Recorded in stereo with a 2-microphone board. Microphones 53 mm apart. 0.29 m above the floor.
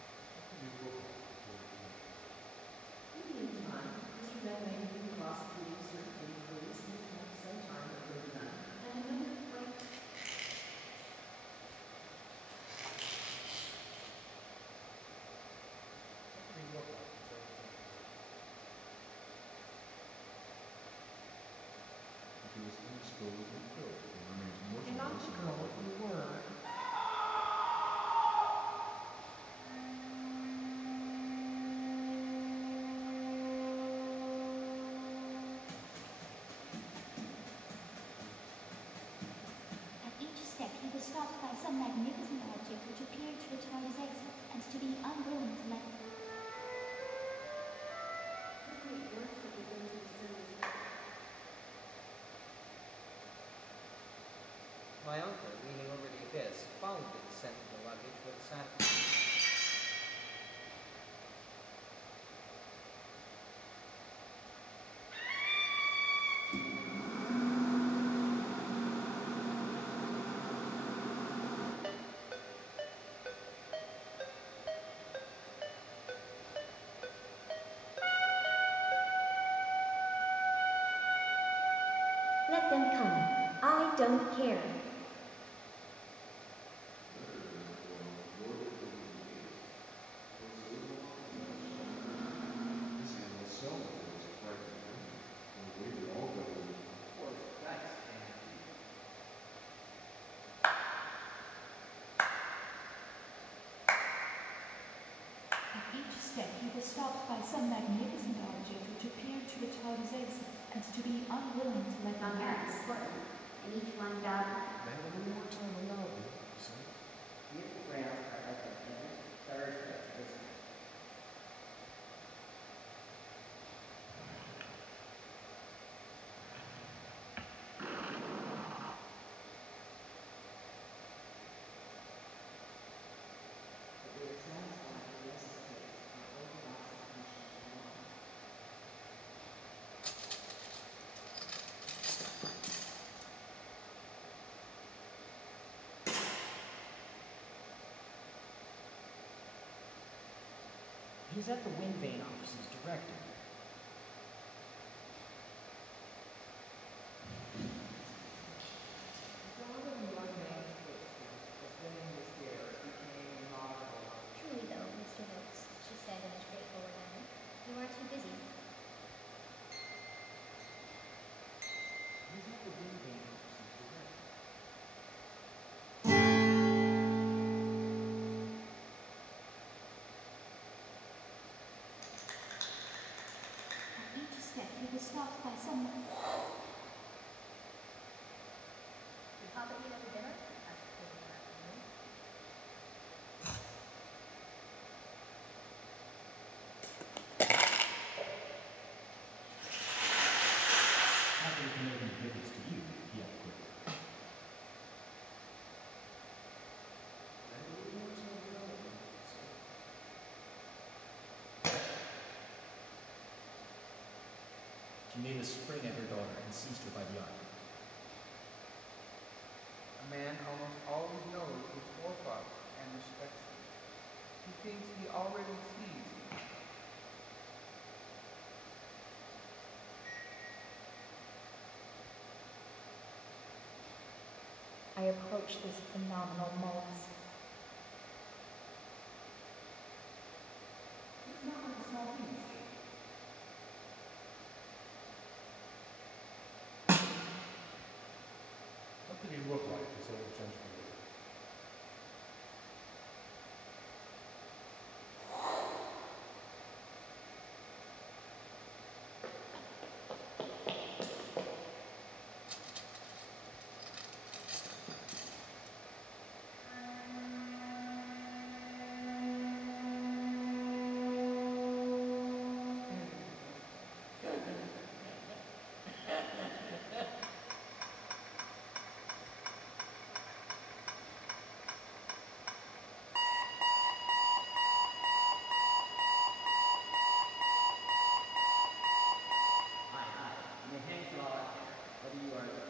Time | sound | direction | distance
0.3 | a man speaking | 20° left (ahead or behind) | 1.6 m
3.1 | a woman speaking | 25° left (ahead or behind) | 4.5 m
9.8 | a squeak | 15° right (ahead or behind) | 1.7 m
16.4 | a man speaking | 20° right (ahead or behind) | 1.1 m
22.4 | a man speaking | 15° right (ahead or behind) | 1.2 m
24.9 | a woman speaking | 10° left (ahead or behind) | 1.2 m
26.6 | a scream | 10° left (ahead or behind) | 1.2 m
29.5 | a flute | 30° right (ahead or behind) | 1.5 m
35.7 | footsteps | 55° left (ahead or behind) | 3.5 m
40.0 | a woman speaking | 15° left (ahead or behind) | 1.7 m
46.0 | a flute | 35° left (ahead or behind) | 3.5 m
48.6 | a woman speaking | 75° right (ahead or behind) | 4.5 m
50.6 | a clap | 15° left (ahead or behind) | 2 m
55.0 | a man speaking | 15° left (ahead or behind) | 0.9 m
58.8 | dishes clattering | 80° left | 3.5 m
65.1 | a scream | 25° left (ahead or behind) | 3 m
66.5 | a microwave | 65° left (ahead or behind) | 2.0 m
71.8 | a ringtone | 25° right (ahead or behind) | 0.8 m
78.0 | a trumpet | 40° left (ahead or behind) | 1.2 m
82.5 | a woman speaking | 15° left (ahead or behind) | 1.0 m
87.1 | a man speaking | 60° left (ahead or behind) | 5 m
91.2 | a microwave | 5° right (ahead or behind) | 5 m
93.0 | a man speaking | 60° left (ahead or behind) | 4.5 m
96.9 | a man speaking | 60° right (ahead or behind) | 6 m
100.6 | a clap | 50° left (ahead or behind) | 1.2 m
105.7 | a woman speaking | 45° left (ahead or behind) | 2 m
112.2 | a woman speaking | 35° left (ahead or behind) | 3.5 m
114.8 | a man speaking | 20° left (ahead or behind) | 1.7 m
117.5 | a man speaking | 70° left (ahead or behind) | 5 m
124.0 | a drawer | 50° right (ahead or behind) | 0.9 m
127.8 | an explosion | 40° right (ahead or behind) | 0.6 m
134.0 | a woman speaking | 70° left (ahead or behind) | 4 m
140.0 | cutlery clinking | 25° left (ahead or behind) | 0.7 m
146.1 | a gunshot | 80° left | 3 m
151.3 | a man speaking | 30° left (ahead or behind) | 1.1 m
157.2 | running footsteps | 25° left (ahead or behind) | 4 m
159.4 | a woman speaking | 10° right (ahead or behind) | 1.9 m
164.3 | a woman speaking | 15° left (ahead or behind) | 1.0 m
169.7 | a clink | 60° right (ahead or behind) | 1.7 m
172.3 | a man speaking | 35° left (ahead or behind) | 3.5 m
176.0 | a guitar | 85° right | 3 m
182.0 | a finger snap | 70° left (ahead or behind) | 2 m
184.0 | a woman speaking | 65° right (ahead or behind) | 1.9 m
186.0 | a whoosh | 15° right (ahead or behind) | 1.2 m
189.4 | a woman speaking | 55° right (ahead or behind) | 1.5 m
193.4 | chopping | 40° left (ahead or behind) | 0.7 m
196.8 | a pop | 45° left (ahead or behind) | 0.5 m
198.2 | crumpling | 30° right (ahead or behind) | 6 m
201.4 | a man speaking | 10° left (ahead or behind) | 1.7 m
203.9 | a snare drum | 30° right (ahead or behind) | 0.6 m
207.4 | a man speaking | 70° left (ahead or behind) | 5 m
211.6 | breaking glass | 60° left (ahead or behind) | 1.4 m
215.1 | a man speaking | 5° right (ahead or behind) | 1.4 m
220.0 | a man speaking | 15° left (ahead or behind) | 1.2 m
226.3 | writing | 45° left (ahead or behind) | 1.4 m
230.1 | a microwave | 65° left (ahead or behind) | 3 m
235.0 | a woman speaking | 25° left (ahead or behind) | 0.9 m
241.2 | a woman speaking | 40° right (ahead or behind) | 2.5 m
246.9 | a snare drum | 50° right (ahead or behind) | 0.6 m
249.1 | a man speaking | 10° left (ahead or behind) | 1.7 m
255.2 | a whoosh | 60° left (ahead or behind) | 2 m
259.2 | running footsteps | 15° left (ahead or behind) | 2.0 m
262.5 | cutlery clinking | 25° right (ahead or behind) | 0.6 m
266.5 | a flute | 75° left (ahead or behind) | 3.5 m
272.9 | laughter | 30° right (ahead or behind) | 1.5 m
277.2 | a rattle | 25° right (ahead or behind) | 0.6 m
283.1 | an alarm clock | 65° right (ahead or behind) | 0.9 m
289.9 | a man speaking | 60° right (ahead or behind) | 3.5 m